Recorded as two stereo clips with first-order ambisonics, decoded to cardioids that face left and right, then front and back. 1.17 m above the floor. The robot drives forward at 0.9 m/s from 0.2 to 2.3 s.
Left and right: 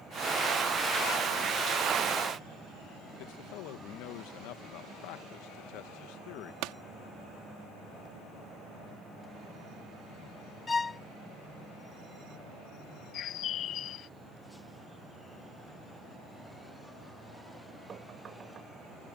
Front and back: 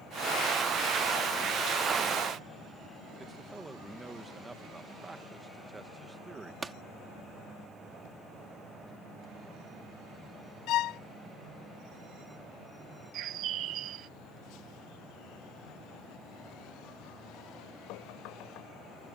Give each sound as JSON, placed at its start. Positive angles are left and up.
{"t": 3.2, "sound": "a man speaking", "azimuth_deg": 100}
{"t": 6.6, "sound": "a pop", "azimuth_deg": -105}
{"t": 10.7, "sound": "a violin", "azimuth_deg": 20}
{"t": 13.1, "sound": "a bird", "azimuth_deg": 140}
{"t": 17.9, "sound": "knocking", "azimuth_deg": -25}